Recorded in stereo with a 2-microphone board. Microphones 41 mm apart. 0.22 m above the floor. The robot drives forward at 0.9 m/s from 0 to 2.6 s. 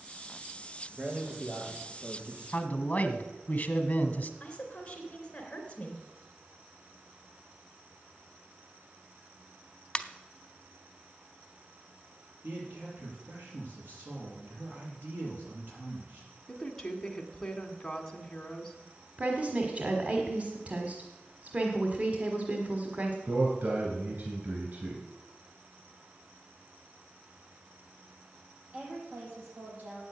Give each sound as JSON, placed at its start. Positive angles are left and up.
{"t": 1.0, "sound": "a man speaking", "side_deg": -10, "distance_m": 3.5}
{"t": 2.5, "sound": "a man speaking", "side_deg": 35, "distance_m": 1.5}
{"t": 4.4, "sound": "a woman speaking", "side_deg": 25, "distance_m": 3.5}
{"t": 9.9, "sound": "a ringtone", "side_deg": 20, "distance_m": 0.7}
{"t": 12.4, "sound": "a man speaking", "side_deg": -50, "distance_m": 6.0}
{"t": 16.5, "sound": "a woman speaking", "side_deg": 10, "distance_m": 1.8}
{"t": 19.2, "sound": "a woman speaking", "side_deg": -40, "distance_m": 1.4}
{"t": 23.2, "sound": "a man speaking", "side_deg": -50, "distance_m": 3.0}
{"t": 28.7, "sound": "a woman speaking", "side_deg": -40, "distance_m": 8.0}